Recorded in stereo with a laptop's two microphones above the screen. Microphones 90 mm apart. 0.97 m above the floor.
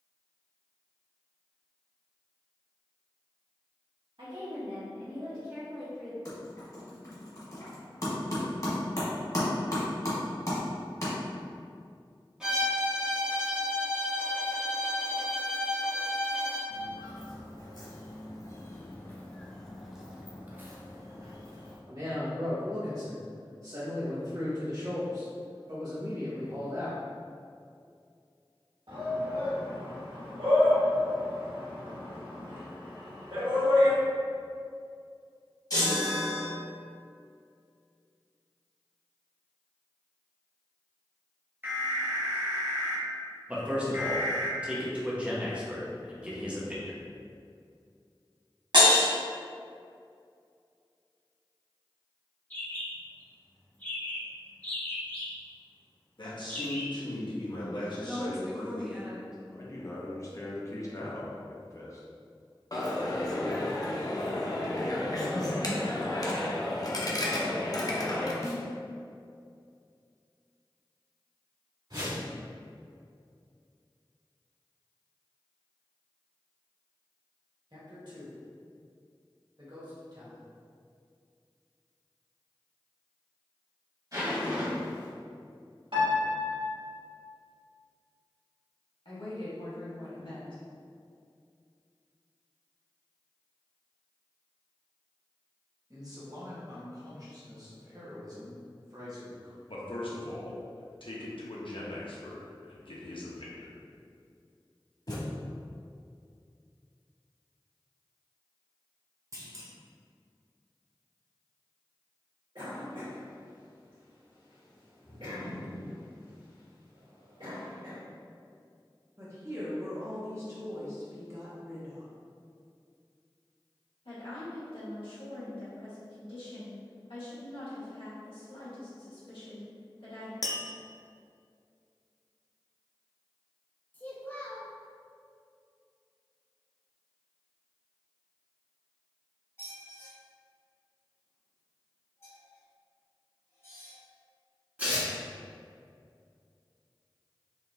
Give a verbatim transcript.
I gave him them, and he looked carefully through them. A man on the road, Wilkinson, suddenly went through to the shoulders, but was immediately hauled out. But first of all, take it to a gem expert and get his opinion. That seemed to me to be my last No, sight it's of before the Earth. end. I do not understand the keys now, I confess. Chapter two. The Ghost Town. I waited, wondering what it meant. In sublime unconsciousness of heroism, Fraser declared. But first of all, take it to a gem expert and get his opinion. But here were all these toys to be got rid of. Had I met them on shore in their present condition, I should not have had the slightest suspicion that I had...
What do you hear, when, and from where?
4.2 s a woman speaking: 70° right (ahead or behind), 1.8 m; by 6.2 s 10° left (ahead or behind), 1.0 m
6.2 s typing on a keyboard: 40° left (ahead or behind), 1.1 m
12.4 s a violin: 10° right (ahead or behind), 1.8 m
16.7 s footsteps: 60° left (ahead or behind), 1.8 m; by 21.8 s 45° right (ahead or behind), 1.4 m
21.9 s a man speaking: 45° right (ahead or behind), 1.3 m
28.9 s a shout: 65° right (ahead or behind), 1.4 m
35.7 s a chime: 40° left (ahead or behind), 1.8 m
41.6 s an alarm: 25° right (ahead or behind), 1.0 m
43.5 s a man speaking: 15° right (ahead or behind), 0.8 m
48.7 s breaking glass: 60° right (ahead or behind), 1.6 m
52.5 s a bird: 20° left (ahead or behind), 1.7 m
56.2 s a man speaking: 55° left (ahead or behind), 1.4 m
58.0 s a woman speaking: 5° right (ahead or behind), 0.6 m
59.5 s a man speaking: 35° left (ahead or behind), 0.7 m
62.7 s a dropped coin: 45° left (ahead or behind), 0.7 m
68.4 s a snare drum: 35° left (ahead or behind), 0.6 m
71.9 s a whoosh: 50° right (ahead or behind), 1.5 m
77.7 s a man speaking: 55° right (ahead or behind), 1.5 m
84.1 s a zipper: 45° right (ahead or behind), 1.2 m
85.9 s a piano: 80° right, 1.3 m
89.0 s a woman speaking: 70° left (ahead or behind), 1.6 m
95.9 s a man speaking: 45° right (ahead or behind), 1.1 m
99.7 s a man speaking: 70° left (ahead or behind), 0.9 m
105.1 s a thud: 50° left (ahead or behind), 1.1 m
109.3 s a clunk: 35° right (ahead or behind), 0.8 m
112.5 s a cough: 60° right (ahead or behind), 1.7 m
119.2 s a woman speaking: 35° right (ahead or behind), 0.8 m
124.0 s a woman speaking: 70° left (ahead or behind), 1.7 m
130.4 s tapping: 40° left (ahead or behind), 0.7 m
133.9 s a child speaking: 20° left (ahead or behind), 0.6 m
139.6 s a squeak: 25° left (ahead or behind), 0.6 m
144.8 s tearing paper: 15° right (ahead or behind), 1.8 m